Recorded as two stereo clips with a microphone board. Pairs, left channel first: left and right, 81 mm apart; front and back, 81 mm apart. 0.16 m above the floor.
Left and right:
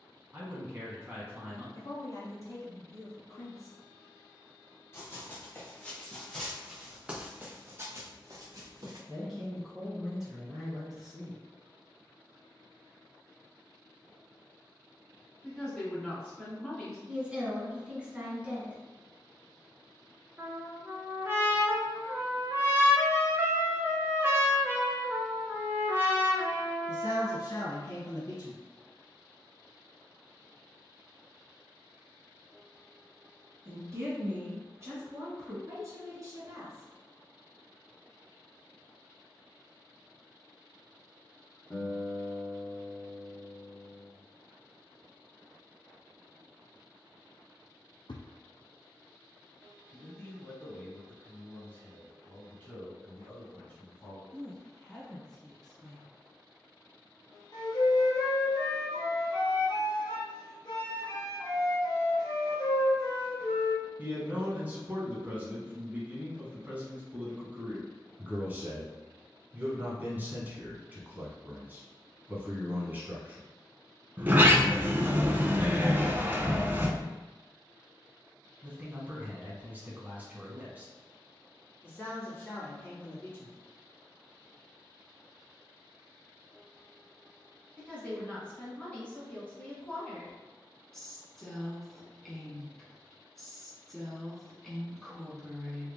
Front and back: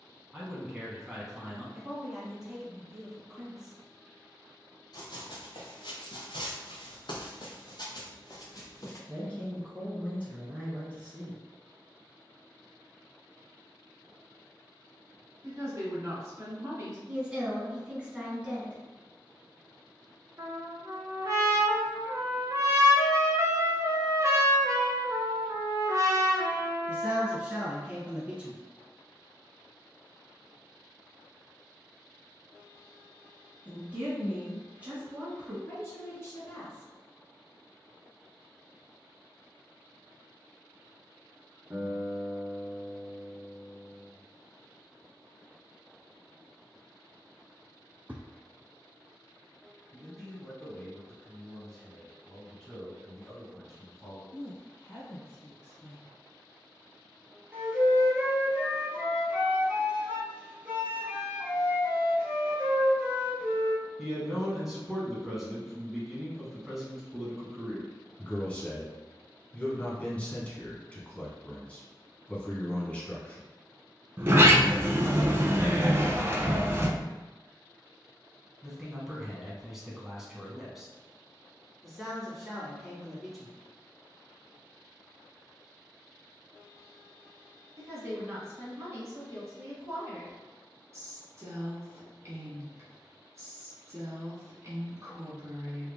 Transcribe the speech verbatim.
I wouldn't care to try to climb up. If only I could take him to beautiful prints. Then came cold winter, and I went to sleep. Because they would not spend money to... He is ill. He thinks that I am dead. The sounds of shouting came from the kitchen. And give me just one proof. What is your ladyship ask? Lily led the way with the canoe on his head, while Buteau and the other Frenchmen followed. Good heavens, he exclaimed. He had known and supported the president from the beginning of the president's political career. The girl said, "You have not been sent here to collect prints, but for your own destruction." Lifting up her head, I placed the glass to her lips. The sounds of shouting came from the kitchen. Because they would not spend money so guiltily acquired. Stealth Incorporated. Stealth Incorporated.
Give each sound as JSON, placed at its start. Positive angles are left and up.
{"t": 0.3, "sound": "a man speaking", "azimuth_deg": -105, "distance_m": 1.0}
{"t": 1.8, "sound": "a woman speaking", "azimuth_deg": 100, "distance_m": 1.3}
{"t": 4.9, "sound": "running footsteps", "azimuth_deg": 30, "distance_m": 1.7}
{"t": 9.1, "sound": "a man speaking", "azimuth_deg": -160, "distance_m": 1.1}
{"t": 15.4, "sound": "a woman speaking", "azimuth_deg": 175, "distance_m": 1.7}
{"t": 17.1, "sound": "a woman speaking", "azimuth_deg": -130, "distance_m": 1.1}
{"t": 20.4, "sound": "a trumpet", "azimuth_deg": -145, "distance_m": 0.8}
{"t": 26.9, "sound": "a man speaking", "azimuth_deg": 110, "distance_m": 1.7}
{"t": 33.6, "sound": "a woman speaking", "azimuth_deg": -120, "distance_m": 1.9}
{"t": 35.6, "sound": "a woman speaking", "azimuth_deg": -50, "distance_m": 1.8}
{"t": 41.7, "sound": "a guitar", "azimuth_deg": 120, "distance_m": 1.1}
{"t": 48.1, "sound": "a thud", "azimuth_deg": 110, "distance_m": 0.6}
{"t": 49.9, "sound": "a man speaking", "azimuth_deg": 70, "distance_m": 1.1}
{"t": 54.3, "sound": "a woman speaking", "azimuth_deg": 15, "distance_m": 1.3}
{"t": 57.5, "sound": "a flute", "azimuth_deg": 110, "distance_m": 1.3}
{"t": 64.0, "sound": "a man speaking", "azimuth_deg": -100, "distance_m": 1.1}
{"t": 68.2, "sound": "a man speaking", "azimuth_deg": -55, "distance_m": 1.1}
{"t": 74.2, "sound": "a sliding door", "azimuth_deg": -140, "distance_m": 0.5}
{"t": 78.6, "sound": "a man speaking", "azimuth_deg": -105, "distance_m": 1.0}
{"t": 81.8, "sound": "a man speaking", "azimuth_deg": 90, "distance_m": 1.6}
{"t": 87.8, "sound": "a woman speaking", "azimuth_deg": 160, "distance_m": 1.7}
{"t": 90.9, "sound": "a woman speaking", "azimuth_deg": 175, "distance_m": 1.5}